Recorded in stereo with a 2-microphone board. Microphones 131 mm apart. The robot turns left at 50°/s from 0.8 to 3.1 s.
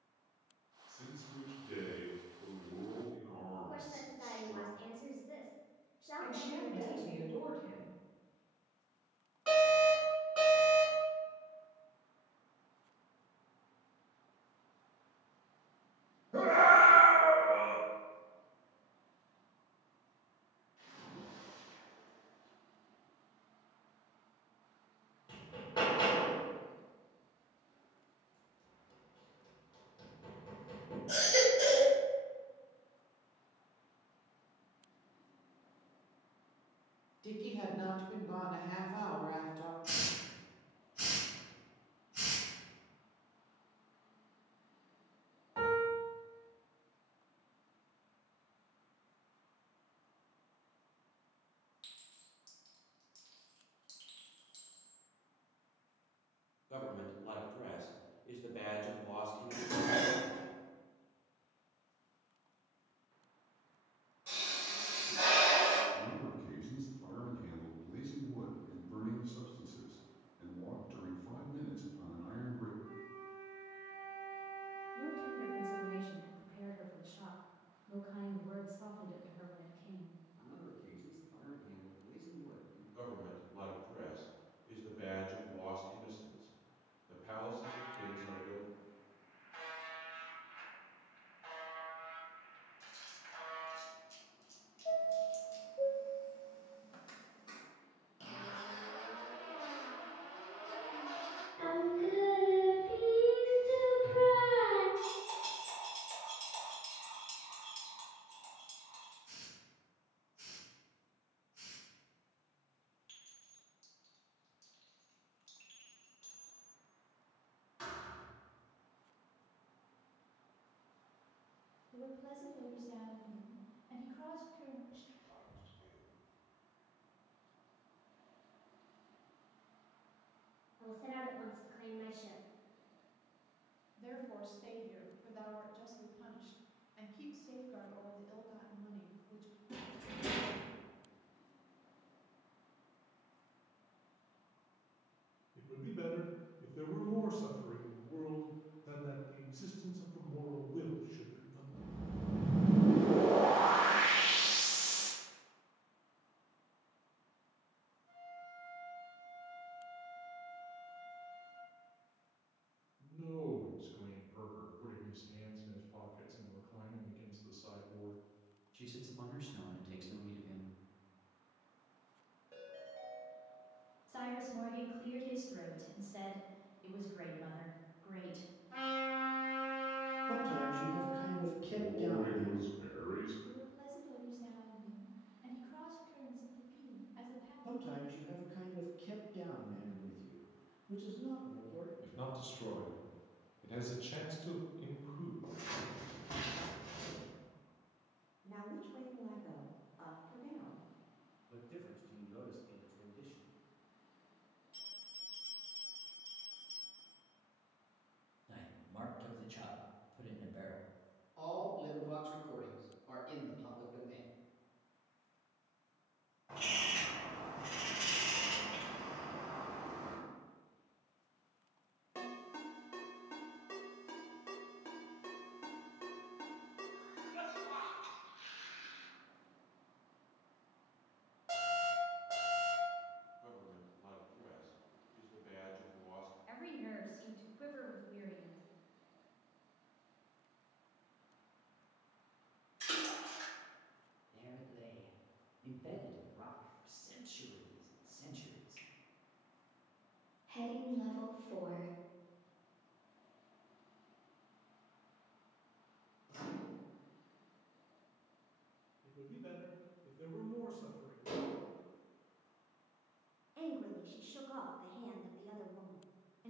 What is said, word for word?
A question society must answer is this: shall And she everyone admitted she teach? adored him. Dickie had not been gone a half hour after. Government, like dress, is the badge of loss in On a number of occasions, the firemen handled blazing wood and burning substances and walked during five minutes on an iron grate. No tender consideration had prepared her for the shock. No kind word softened it to her when it came. On other occasions, the firemen handled blazing wood and government, like dress, is the badge of lost innocence. The palaces of kings are built. I'm good at being surprised. There were pleasant odors down in the room, and he crossed her. Mister Fontesquieu. I will set out at once to claim my ship. Therefore stay here, for thou art justly punished, and keep safeguard over the ill-gotten money which... It would be better if there were more suffering in the world than that the existence of the moral will should be believed. No, exclaimed Herbert, putting his hands in his pockets and reclining against the sideboard. She sits upon her stone and takes no heed of him. Cyrus Morgan cleared his throat and said, "It was great, Mother, great." Sometimes you have kind of kept down. Oh, it was very... There were pleasant odors down in the room, and he crossed currents of perfume as the path... Sometimes you have a kind of kept down manner with you, which is not vulgar. If not destroy, it has a chance to improve. Now which way will I go, up or down? What difference do you notice in its rendition? Night. Mark took the chop, put it in a barrel. All LibriVox recordings are in the public domain. Government, like dress, is the badge of lost... Every nerve seemed to quiver with weariness. There it lay, embedded in the rock for centuries and centuries. Heading level four. It would be better if there were more suffering. Angrily, she shook off the hand of the other woman.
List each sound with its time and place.
0.9 s a man speaking: 5° right, 1.1 m; by 4.6 s 115° right, 1.1 m
3.6 s a woman speaking: 35° left (ahead or behind), 0.7 m
6.2 s a woman speaking: 65° right (ahead or behind), 1.1 m
9.5 s an alarm: 5° right (ahead or behind), 2.0 m
16.3 s a scream: 25° right (ahead or behind), 1.0 m
20.8 s a splash: 75° left (ahead or behind), 1.0 m
25.3 s hammering: 35° left (ahead or behind), 0.6 m
31.1 s a baby crying: 60° right (ahead or behind), 1.1 m
37.2 s a woman speaking: 35° left (ahead or behind), 0.6 m
39.8 s a hiss: 10° right (ahead or behind), 1.4 m
45.6 s a piano: 25° right (ahead or behind), 0.7 m
51.8 s a clink: 35° left (ahead or behind), 0.7 m
56.7 s a man speaking: 65° left (ahead or behind), 0.6 m
59.5 s dishes clattering: 20° left (ahead or behind), 0.9 m
64.3 s a pop: 15° right (ahead or behind), 1.4 m
65.9 s a man speaking: 10° right (ahead or behind), 1.1 m
72.8 s a flute: 15° right (ahead or behind), 1.2 m
75.0 s a woman speaking: 35° right (ahead or behind), 0.9 m
80.4 s a man speaking: 35° right (ahead or behind), 1.0 m
82.9 s a man speaking: 10° right (ahead or behind), 1.5 m
87.6 s a buzzer: 15° right (ahead or behind), 1.6 m
92.8 s chewing: 20° left (ahead or behind), 0.6 m
94.8 s a chime: 35° left (ahead or behind), 0.5 m
98.2 s a zipper: 55° left (ahead or behind), 0.7 m
101.6 s singing: 45° right (ahead or behind), 1.6 m
105.0 s cutlery clinking: 65° right (ahead or behind), 0.8 m
109.2 s a hiss: 20° right (ahead or behind), 1.2 m
113.1 s a clink: 60° left (ahead or behind), 1.1 m
117.8 s a thud: centre (ahead or behind), 1.5 m
121.9 s a woman speaking: centre (ahead or behind), 1.3 m
124.9 s whispering: 65° right (ahead or behind), 1.5 m
130.8 s a woman speaking: 25° right (ahead or behind), 1.5 m
134.0 s a woman speaking: centre (ahead or behind), 0.6 m
139.7 s a rattle: 5° right (ahead or behind), 1.8 m
145.6 s a man speaking: 25° left (ahead or behind), 0.7 m
151.7 s a whoosh: 15° left (ahead or behind), 1.0 m
158.1 s a flute: 30° right (ahead or behind), 1.3 m
163.0 s a man speaking: 50° right (ahead or behind), 1.3 m
168.7 s a man speaking: 5° right (ahead or behind), 0.6 m
172.5 s a ringtone: 20° right (ahead or behind), 0.7 m
174.1 s a woman speaking: 15° right (ahead or behind), 1.0 m
178.7 s a trumpet: centre (ahead or behind), 1.1 m
180.3 s a man speaking: 20° right (ahead or behind), 1.1 m
181.6 s a man speaking: 30° left (ahead or behind), 0.7 m
183.4 s a woman speaking: 20° left (ahead or behind), 0.9 m
187.6 s a man speaking: 65° right (ahead or behind), 0.9 m
192.0 s a man speaking: 50° left (ahead or behind), 0.6 m
195.4 s scissors: 70° left (ahead or behind), 0.9 m
198.4 s a woman speaking: 10° left (ahead or behind), 0.7 m
201.5 s a man speaking: 10° right (ahead or behind), 1.4 m
204.7 s a bell: 45° right (ahead or behind), 1.2 m
208.5 s a man speaking: 50° right (ahead or behind), 0.6 m
211.4 s a man speaking: 10° right (ahead or behind), 1.7 m
216.5 s a bird: 5° right (ahead or behind), 1.3 m
222.2 s a ringtone: 20° left (ahead or behind), 0.6 m
226.9 s a cough: 55° left (ahead or behind), 0.5 m
231.5 s an alarm: 25° right (ahead or behind), 0.7 m
233.4 s a man speaking: 10° left (ahead or behind), 1.1 m
236.5 s a woman speaking: 10° left (ahead or behind), 0.5 m
242.8 s a splash: 55° right (ahead or behind), 1.4 m
244.3 s a man speaking: 45° right (ahead or behind), 0.7 m
248.8 s a finger snap: centre (ahead or behind), 1.1 m
250.5 s a woman speaking: 40° right (ahead or behind), 1.2 m
256.3 s a microwave: 85° left, 0.7 m
259.0 s a man speaking: 25° right (ahead or behind), 1.0 m
261.2 s dishes clattering: 75° left (ahead or behind), 0.7 m
263.6 s a woman speaking: 15° right (ahead or behind), 0.6 m